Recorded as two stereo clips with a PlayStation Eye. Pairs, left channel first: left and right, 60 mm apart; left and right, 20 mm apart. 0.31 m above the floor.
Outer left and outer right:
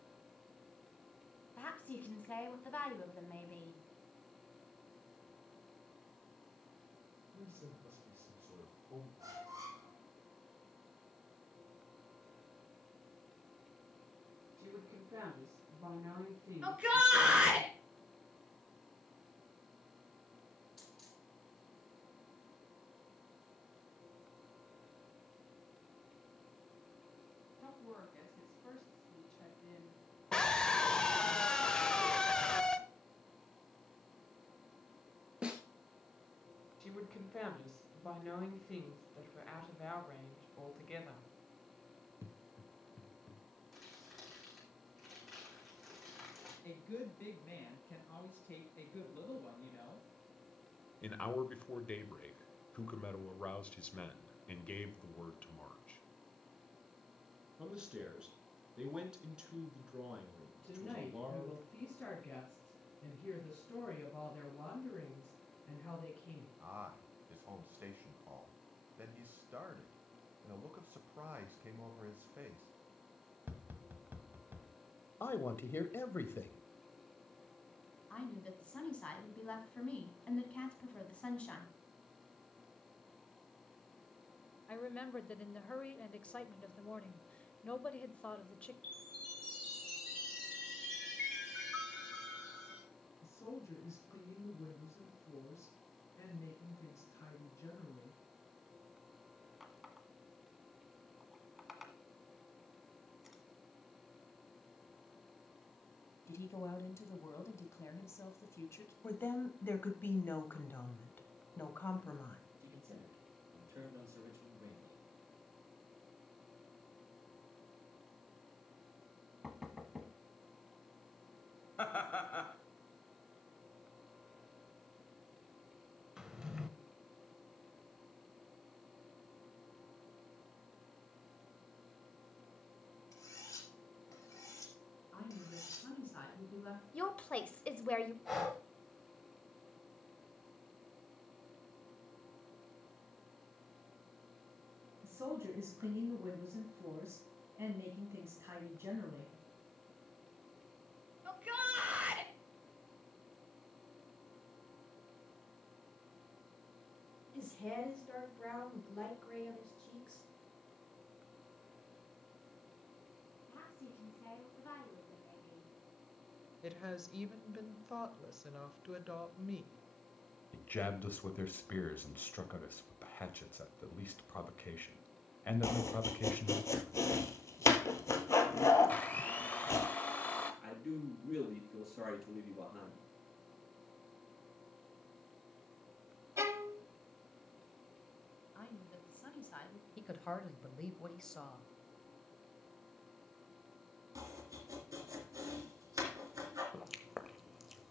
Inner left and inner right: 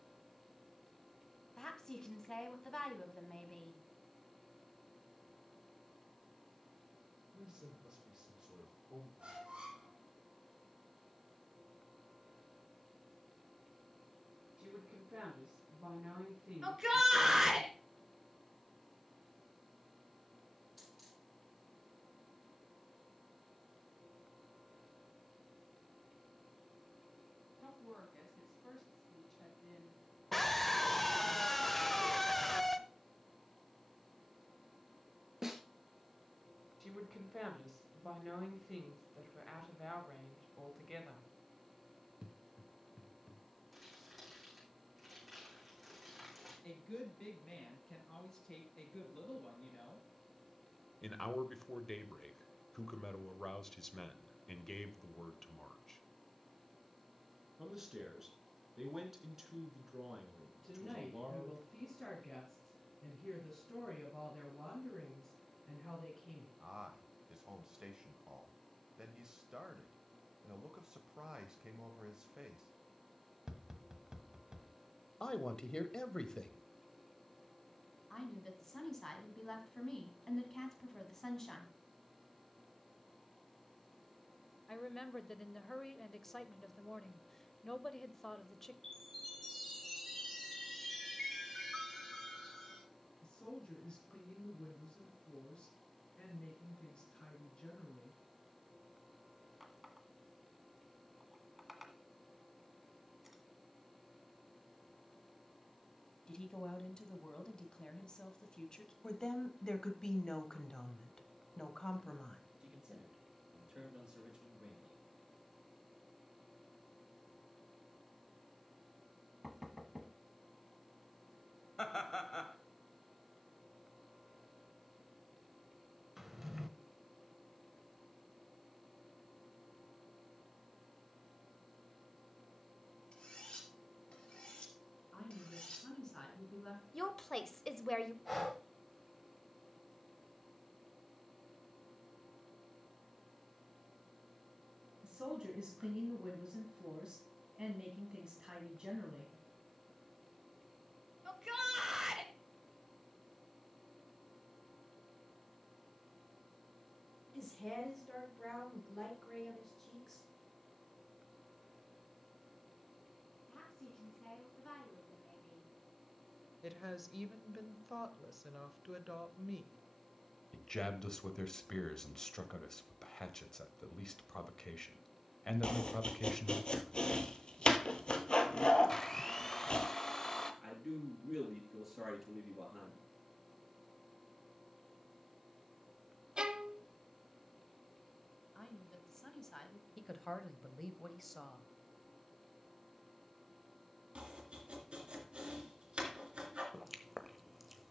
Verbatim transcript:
Perhaps you can say what the value of them may be. Vincent must be some sort of homeowner. She would confound us by nine thieves. Oh God! Tough work, as his first speech had been. She would confound us by knowing things that were out of our range altogether. A good big man can always take a good little one, you know. An hour before daybreak, Cucumetto aroused his men and gave the word to march. On the stairs, they went into the drawing room. Tonight large... we will feast our guests and hear the story of all their wanderings and how they came. Ah, his home station called. Then he started, and a look of surprise came over his face. I want to hear everything. I knew that the sunny side would be left for me, and that cats prefer the sunshine. I remembered that in the hurry and excitement of the morning, nobody had thought of the chick. A soldier is cleaning the windows and floors and making things tidy generally. Did he go out into the world and declare himself the future? For them, there could be no condonement, no compromise. He considered and turned on Sir Richmond gravely. I knew that the sunny side would be left. Your place is where you... The soldier is cleaning the windows and floors and making things tidy generally. Oh God! His head is dark brown with light gray on his cheeks. Perhaps you can say what the value of them may be. It has even been thoughtless enough to adopt me. They jabbed us with their spears and struck at us with the hatchets at the least provocation, and at no provocation. I do really feel sorry to leave you behind. I knew that the sunny side... He could hardly believe what he saw.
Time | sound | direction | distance
1.6 | a woman speaking | 25° left (ahead or behind) | 2 m
7.3 | a man speaking | 40° right (ahead or behind) | 6.5 m
9.2 | a squeak | 90° right | 3 m
14.6 | a woman speaking | 55° right (ahead or behind) | 3.5 m
16.6 | a shout | 20° right (ahead or behind) | 3.5 m
20.8 | a dropped coin | centre (ahead or behind) | 6 m
27.6 | a woman speaking | 15° left (ahead or behind) | 2.5 m
30.3 | a scream | 10° left (ahead or behind) | 1.0 m
35.4 | a snare drum | 15° right (ahead or behind) | 1.7 m
36.8 | a woman speaking | 10° left (ahead or behind) | 1.6 m
42.2 | footsteps | 45° right (ahead or behind) | 0.7 m
43.7 | crumpling | centre (ahead or behind) | 6.5 m
46.6 | a woman speaking | 30° left (ahead or behind) | 5 m
51.0 | a man speaking | 20° left (ahead or behind) | 1.0 m
57.6 | a man speaking | 15° right (ahead or behind) | 3 m
60.6 | a woman speaking | 10° left (ahead or behind) | 3.5 m
66.6 | a man speaking | 35° right (ahead or behind) | 1.1 m
73.5 | tapping | 40° right (ahead or behind) | 1.3 m
75.2 | a man speaking | 40° left (ahead or behind) | 1.2 m
78.1 | a woman speaking | 20° left (ahead or behind) | 2.5 m
84.7 | a woman speaking | 20° left (ahead or behind) | 0.9 m
88.8 | a chime | 15° left (ahead or behind) | 5 m
93.2 | a woman speaking | 60° left (ahead or behind) | 3.5 m
99.6 | a running tap | centre (ahead or behind) | 1.6 m
106.3 | a woman speaking | 55° left (ahead or behind) | 1.9 m
109.0 | a woman speaking | 35° left (ahead or behind) | 1.6 m
112.6 | a man speaking | 50° right (ahead or behind) | 5.5 m
119.4 | knocking | 10° right (ahead or behind) | 1.4 m
121.8 | laughter | 25° left (ahead or behind) | 1.7 m
126.2 | a drawer | 10° right (ahead or behind) | 0.6 m
133.1 | cutlery clinking | 75° left (ahead or behind) | 4.5 m
135.1 | a woman speaking | 30° left (ahead or behind) | 3.5 m
136.9 | a woman speaking | 20° left (ahead or behind) | 1.0 m
138.2 | breathing | 5° right (ahead or behind) | 5.5 m
145.0 | a woman speaking | 50° right (ahead or behind) | 2.5 m
151.2 | a shout | 25° right (ahead or behind) | 1.5 m
157.3 | a woman speaking | 15° left (ahead or behind) | 5 m
163.5 | a woman speaking | 45° left (ahead or behind) | 3.5 m
166.6 | a woman speaking | 10° right (ahead or behind) | 0.9 m
170.5 | a man speaking | 30° left (ahead or behind) | 1.2 m
175.6 | chopping | 60° left (ahead or behind) | 1.3 m
178.9 | a blender | 30° left (ahead or behind) | 1.3 m
180.6 | a man speaking | 5° right (ahead or behind) | 6.5 m
186.4 | a violin | 55° right (ahead or behind) | 0.6 m
188.6 | a woman speaking | 30° left (ahead or behind) | 1.5 m
190.0 | a woman speaking | 10° left (ahead or behind) | 1.2 m
194.2 | chopping | 75° right (ahead or behind) | 3.5 m
196.7 | a pop | 5° right (ahead or behind) | 1.1 m